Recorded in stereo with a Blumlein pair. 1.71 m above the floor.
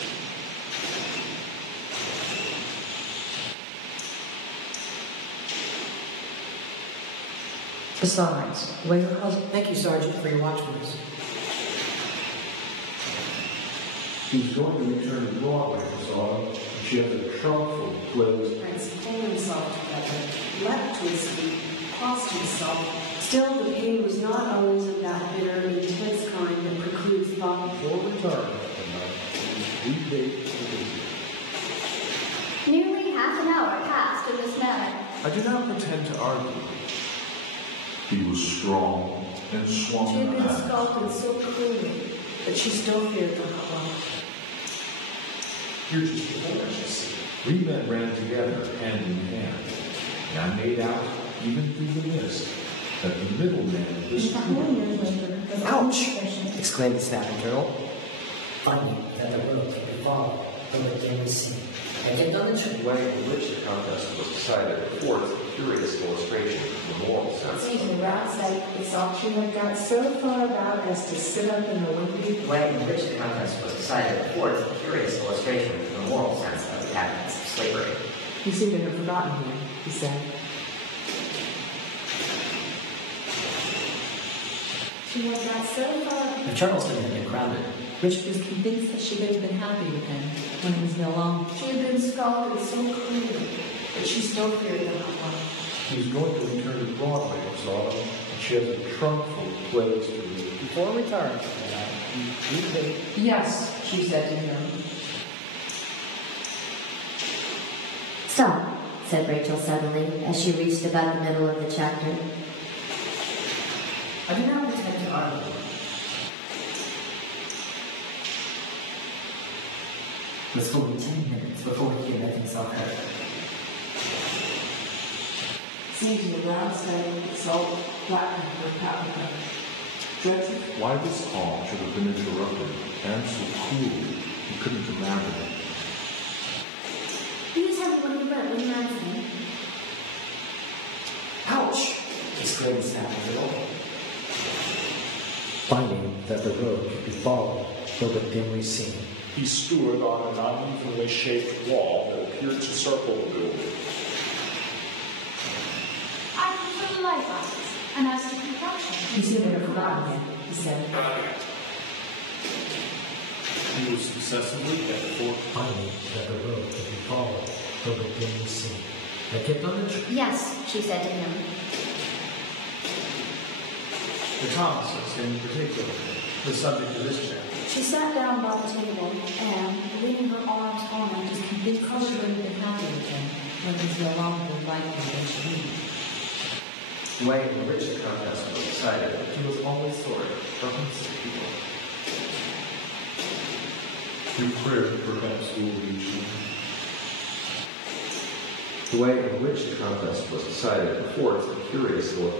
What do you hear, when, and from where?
8.0 s a woman speaking: 30° right, 0.7 m
9.5 s a man speaking: 50° right, 0.6 m
14.3 s a man speaking: 55° left, 1.1 m
18.6 s a woman speaking: 20° left, 1.3 m
23.2 s a woman speaking: 35° left, 1.3 m
27.6 s a man speaking: 30° right, 0.7 m
32.7 s a woman speaking: 55° left, 0.7 m
35.2 s a man speaking: 45° left, 0.6 m
38.1 s a man speaking: 65° left, 1.8 m
40.1 s a woman speaking: 55° left, 0.8 m
45.9 s a man speaking: 25° left, 1.5 m
47.4 s a man speaking: 20° right, 1.0 m
54.2 s a woman speaking: 10° right, 0.7 m
55.6 s a man speaking: 15° left, 0.6 m
58.6 s a man speaking: 70° right, 0.7 m
62.8 s a man speaking: 55° right, 0.8 m
67.5 s a woman speaking: 60° left, 0.7 m
69.1 s a woman speaking: 50° right, 0.7 m
72.4 s a man speaking: 30° left, 1.3 m
78.5 s a woman speaking: 5° left, 0.5 m
85.1 s a woman speaking: 40° left, 0.9 m
86.5 s a man speaking: straight ahead, 0.9 m
88.3 s a woman speaking: 30° right, 0.7 m
91.5 s a woman speaking: 20° left, 1.5 m
95.9 s a man speaking: 20° right, 1.0 m
100.6 s a man speaking: 25° right, 0.5 m
103.2 s a woman speaking: 60° left, 1.7 m
108.3 s a woman speaking: 40° right, 0.9 m
114.3 s a man speaking: 50° left, 1.6 m
120.5 s a man speaking: 60° left, 1.8 m
125.9 s a woman speaking: 65° left, 1.9 m
130.8 s a man speaking: 25° left, 0.5 m
137.6 s a woman speaking: 30° left, 0.7 m
141.5 s a man speaking: 70° left, 1.9 m
145.7 s a man speaking: 5° left, 0.5 m
149.4 s a man speaking: 50° right, 0.6 m
156.3 s a woman speaking: 15° right, 1.2 m
159.2 s a woman speaking: 65° left, 1.7 m
160.9 s a man speaking: 65° left, 0.9 m
163.8 s a man speaking: 60° left, 0.9 m
165.5 s a man speaking: 5° right, 1.6 m
170.1 s a woman speaking: 25° left, 0.9 m
174.4 s a man speaking: 50° left, 0.9 m
177.7 s a woman speaking: 55° left, 0.8 m
181.3 s a woman speaking: 50° left, 0.7 m
187.2 s a man speaking: 55° left, 1.2 m
189.3 s a man speaking: 40° left, 0.8 m
194.4 s a man speaking: 55° left, 0.8 m
198.9 s a man speaking: 35° right, 0.7 m